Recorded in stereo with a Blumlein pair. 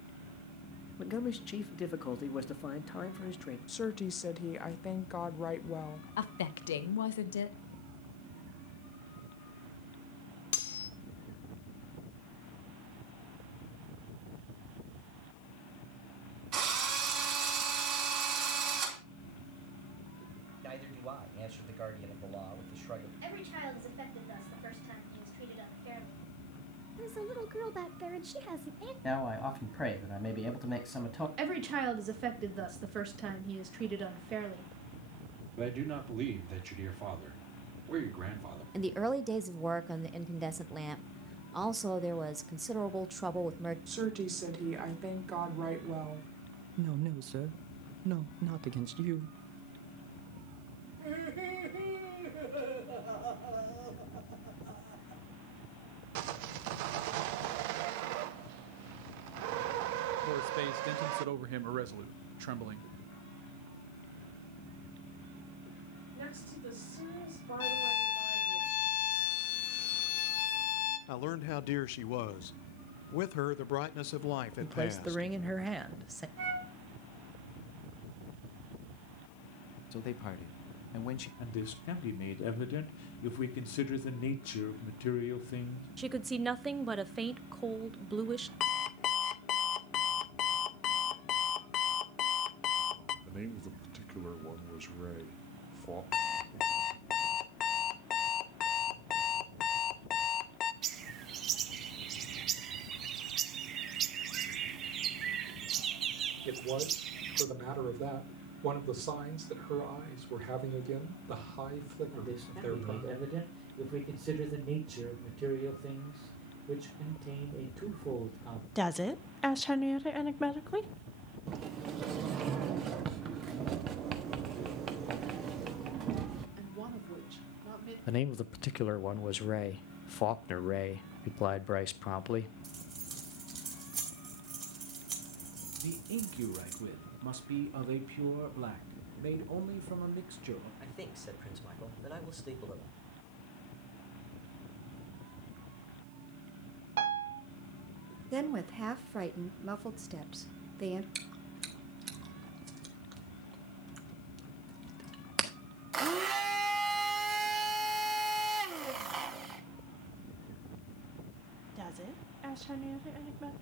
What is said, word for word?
Montgomery's chief difficulty was to find time for his training. Certes, said he, I thank God right well. Affecting, wasn't it? Neither do I, answered the guardian of the law with a shrug of... Every child is affected thus the first time he is treated unfairly. There's a little girl back there and she has an aunt. Now I often pray that I may be able to make some atonement. Every child is affected thus the first time he is treated unfairly. But I do not believe that your dear father, or your grandfather... In the early days of work on the incandescent lamp, also there was considerable trouble with merch... Certes, said he, I thank God right well. No, no, sir. No, not against you. For a space, Denton stood over him irresolute, trembling. Next to the serious vital anxiety. I learned how dear she was. With her, the brightness of life had passed. He placed the ring in her hand. So they parted. And when she... And this can be made evident if we consider the nature of material things. She could see nothing but a faint, cold, bluish... The name of the particular one was Ray. Fa It was, for the matter of that, one of the signs that her eyes were having again the high flicker of their brother. Evident if we consider the nature of material things, which contain a twofold component. Does it? asked Henrietta enigmatically. And one of which, not mid- The name of the particular one was Ray. Faulkner Ray, replied Bryce promptly. The ink you write with must be of a pure black, made only from a mixture of... I think, said Prince Michael, that I will sleep a little. Then with half-frightened, muffled steps, they entered... Does it? asked Henrietta enigmatically.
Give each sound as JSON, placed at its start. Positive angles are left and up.
{"t": 1.0, "sound": "a man speaking", "azimuth_deg": 25, "distance_m": 1.2}
{"t": 3.7, "sound": "a woman speaking", "azimuth_deg": 20, "distance_m": 0.7}
{"t": 6.2, "sound": "a woman speaking", "azimuth_deg": 60, "distance_m": 0.8}
{"t": 10.5, "sound": "cutlery clinking", "azimuth_deg": 60, "distance_m": 0.7}
{"t": 16.5, "sound": "a drill", "azimuth_deg": -40, "distance_m": 4.0}
{"t": 20.6, "sound": "a man speaking", "azimuth_deg": -30, "distance_m": 4.5}
{"t": 23.2, "sound": "a woman speaking", "azimuth_deg": -65, "distance_m": 5.0}
{"t": 27.0, "sound": "a woman speaking", "azimuth_deg": -15, "distance_m": 0.7}
{"t": 29.0, "sound": "a man speaking", "azimuth_deg": 5, "distance_m": 1.9}
{"t": 31.4, "sound": "a woman speaking", "azimuth_deg": -30, "distance_m": 2.0}
{"t": 35.6, "sound": "a man speaking", "azimuth_deg": -35, "distance_m": 3.0}
{"t": 38.7, "sound": "a woman speaking", "azimuth_deg": -10, "distance_m": 1.0}
{"t": 43.9, "sound": "a woman speaking", "azimuth_deg": -30, "distance_m": 2.5}
{"t": 46.8, "sound": "a man speaking", "azimuth_deg": -40, "distance_m": 0.6}
{"t": 51.0, "sound": "laughter", "azimuth_deg": -65, "distance_m": 3.5}
{"t": 56.1, "sound": "sawing", "azimuth_deg": -50, "distance_m": 0.6}
{"t": 60.2, "sound": "a man speaking", "azimuth_deg": -50, "distance_m": 0.7}
{"t": 66.2, "sound": "a woman speaking", "azimuth_deg": -70, "distance_m": 5.0}
{"t": 67.6, "sound": "a violin", "azimuth_deg": 50, "distance_m": 1.3}
{"t": 71.1, "sound": "a man speaking", "azimuth_deg": 50, "distance_m": 0.5}
{"t": 74.6, "sound": "a man speaking", "azimuth_deg": -10, "distance_m": 1.0}
{"t": 76.4, "sound": "a flute", "azimuth_deg": -50, "distance_m": 1.9}
{"t": 79.9, "sound": "a man speaking", "azimuth_deg": 40, "distance_m": 0.8}
{"t": 81.4, "sound": "a man speaking", "azimuth_deg": 50, "distance_m": 1.2}
{"t": 86.0, "sound": "a woman speaking", "azimuth_deg": -15, "distance_m": 0.7}
{"t": 88.6, "sound": "an alarm clock", "azimuth_deg": 30, "distance_m": 0.5}
{"t": 93.2, "sound": "a man speaking", "azimuth_deg": -10, "distance_m": 1.4}
{"t": 96.1, "sound": "an alarm clock", "azimuth_deg": 30, "distance_m": 0.6}
{"t": 100.8, "sound": "a bird", "azimuth_deg": -30, "distance_m": 0.5}
{"t": 106.5, "sound": "a man speaking", "azimuth_deg": -45, "distance_m": 3.0}
{"t": 112.1, "sound": "a man speaking", "azimuth_deg": -25, "distance_m": 3.0}
{"t": 118.8, "sound": "a woman speaking", "azimuth_deg": 5, "distance_m": 0.7}
{"t": 121.5, "sound": "a sliding door", "azimuth_deg": -30, "distance_m": 1.1}
{"t": 126.6, "sound": "a woman speaking", "azimuth_deg": -45, "distance_m": 2.5}
{"t": 128.1, "sound": "a man speaking", "azimuth_deg": 40, "distance_m": 0.7}
{"t": 132.6, "sound": "keys jangling", "azimuth_deg": -30, "distance_m": 3.0}
{"t": 135.8, "sound": "a man speaking", "azimuth_deg": -60, "distance_m": 0.9}
{"t": 140.8, "sound": "a man speaking", "azimuth_deg": -5, "distance_m": 2.0}
{"t": 147.0, "sound": "a piano", "azimuth_deg": -60, "distance_m": 1.1}
{"t": 148.3, "sound": "a woman speaking", "azimuth_deg": -20, "distance_m": 1.3}
{"t": 151.2, "sound": "chewing", "azimuth_deg": -25, "distance_m": 1.4}
{"t": 155.9, "sound": "a blender", "azimuth_deg": -20, "distance_m": 1.2}
{"t": 161.8, "sound": "a woman speaking", "azimuth_deg": -15, "distance_m": 1.8}